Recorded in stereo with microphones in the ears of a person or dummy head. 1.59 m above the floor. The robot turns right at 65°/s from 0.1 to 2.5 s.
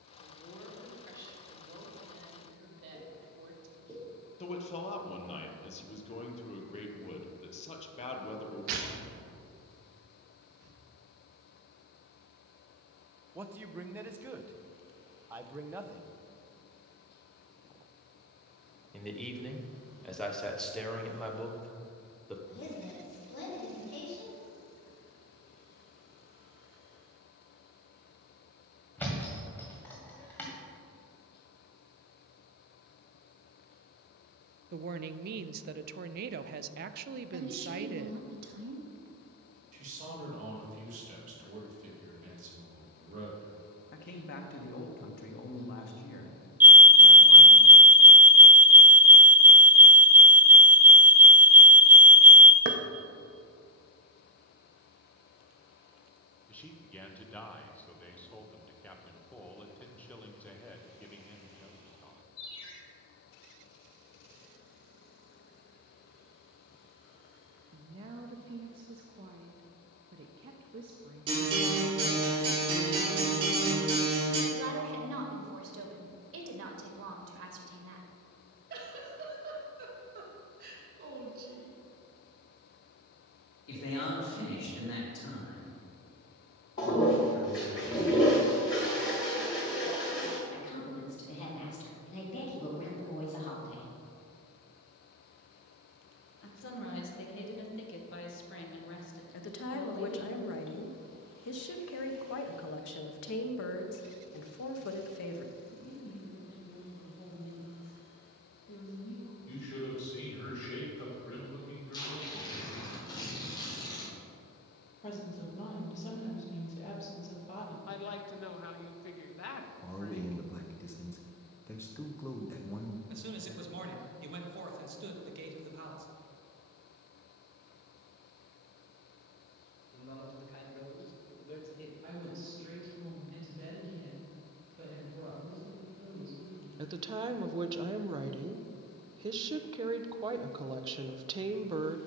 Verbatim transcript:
So it fell out one night as he was going through a great wood that such bad weather overtook him. What do you bring that is good? I bring nothing. In the evening, as I sat staring at my book, the... Isn't that a splendid invitation? The warning means that a tornado has actually been sighted. She sauntered on a few steps toward a figure dancing along the road. I came back to the old country only last year, and I find... The sheep began to die, so they sold them to Captain Cole at ten shillings a head, giving him just stock. And now the phoenix was quiet, but it kept whispering. The ladder had not been forced open. It did not take long to ascertain that. Oh, gee. If they aren't finished in that time... My compliments to the headmaster, and I beg he will grant the boys a holiday. At sunrise, they hid in a thicket by a spring and rested. At the time of which I am writing, his ship carried quite a collection of tame birds and four-footed favorites. You should have seen her shake the prim-looking girl's hand. Presence of mind sometimes means absence of body. I'd like to know how you figured that. Far away in the black distance, there still glowed that one... As soon as it was morning, he went forth and stood at the gate of the palace. None of the kind rose, the birds hid. I went straight home and to bed again, but had brought most of the clothes with me. At the time of which I am writing, his ship carried quite a collection of tame birds.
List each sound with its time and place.
0.2 s a woman speaking: 135° left, 2 m; by 3.9 s 75° right, 2 m
2.9 s a pop: 10° left (ahead or behind), 4 m
4.4 s a man speaking: 35° left (ahead or behind), 1.3 m
8.7 s tearing paper: 50° right (ahead or behind), 1.2 m
13.3 s a man speaking: 15° right (ahead or behind), 0.7 m
18.9 s a man speaking: 5° left (ahead or behind), 1.1 m
22.5 s a woman speaking: 55° left (ahead or behind), 3 m
29.0 s a thud: 10° left (ahead or behind), 2.0 m
34.7 s a woman speaking: 50° right (ahead or behind), 0.5 m
37.3 s a woman speaking: 60° right (ahead or behind), 1.7 m
39.7 s a man speaking: 40° right (ahead or behind), 3 m
43.9 s a man speaking: 55° left (ahead or behind), 1.3 m
46.6 s a fire alarm: 5° right (ahead or behind), 0.6 m
52.6 s knocking: 40° right (ahead or behind), 0.7 m
56.5 s a man speaking: 10° left (ahead or behind), 1.1 m
62.4 s a ringtone: 25° left (ahead or behind), 2.5 m
67.7 s a woman speaking: 30° right (ahead or behind), 0.6 m
71.3 s a guitar: 30° right (ahead or behind), 3.5 m
74.5 s a woman speaking: 85° right, 1.8 m
78.7 s a giggle: 55° right (ahead or behind), 1.7 m
83.7 s a man speaking: 65° left (ahead or behind), 3 m
86.8 s a toilet flushing: 15° left (ahead or behind), 1.3 m
90.5 s a woman speaking: 40° left (ahead or behind), 3.5 m
96.4 s a woman speaking: 70° left (ahead or behind), 1.8 m
99.3 s a woman speaking: 65° left (ahead or behind), 1.0 m
105.7 s a woman speaking: 80° left, 2 m
109.5 s a man speaking: 85° left, 3.5 m
111.9 s tearing paper: 25° left (ahead or behind), 3.5 m
115.0 s a woman speaking: 40° left (ahead or behind), 2.5 m
117.9 s a woman speaking: 70° left (ahead or behind), 0.9 m
119.8 s a man speaking: 10° left (ahead or behind), 0.8 m
123.1 s a man speaking: 60° right (ahead or behind), 1.4 m
129.9 s a man speaking: 50° left (ahead or behind), 2 m
132.0 s a woman speaking: 40° right (ahead or behind), 3.5 m
136.8 s a woman speaking: 25° right (ahead or behind), 0.7 m